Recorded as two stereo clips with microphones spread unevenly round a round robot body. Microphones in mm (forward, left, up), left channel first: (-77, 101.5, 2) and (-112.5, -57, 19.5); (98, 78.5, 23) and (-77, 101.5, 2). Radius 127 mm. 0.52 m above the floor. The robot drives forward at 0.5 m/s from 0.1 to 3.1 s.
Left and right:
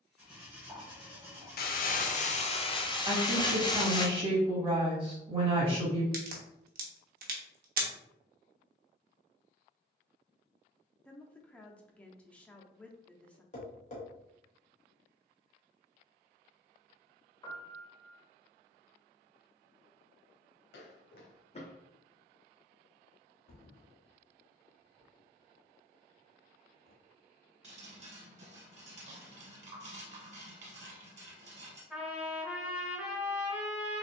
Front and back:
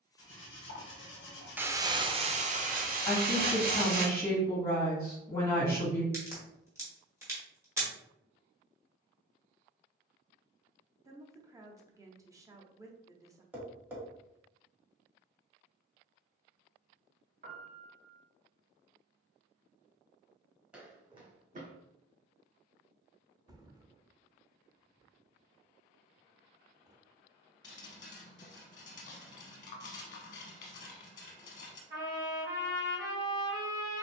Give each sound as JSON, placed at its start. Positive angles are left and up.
{"t": 0.2, "sound": "cutlery clinking", "azimuth_deg": -10, "distance_m": 1.3}
{"t": 1.6, "sound": "crumpling", "azimuth_deg": 95, "distance_m": 0.7}
{"t": 3.1, "sound": "a woman speaking", "azimuth_deg": -80, "distance_m": 1.2}
{"t": 6.1, "sound": "a crack", "azimuth_deg": -115, "distance_m": 1.0}
{"t": 11.1, "sound": "a woman speaking", "azimuth_deg": 140, "distance_m": 0.7}
{"t": 13.5, "sound": "tapping", "azimuth_deg": 100, "distance_m": 2.0}
{"t": 17.4, "sound": "a piano", "azimuth_deg": 140, "distance_m": 1.2}
{"t": 20.7, "sound": "footsteps", "azimuth_deg": 85, "distance_m": 1.6}
{"t": 23.5, "sound": "a thud", "azimuth_deg": 105, "distance_m": 0.9}
{"t": 27.6, "sound": "dripping", "azimuth_deg": -50, "distance_m": 0.6}
{"t": 31.9, "sound": "a trumpet", "azimuth_deg": 170, "distance_m": 1.9}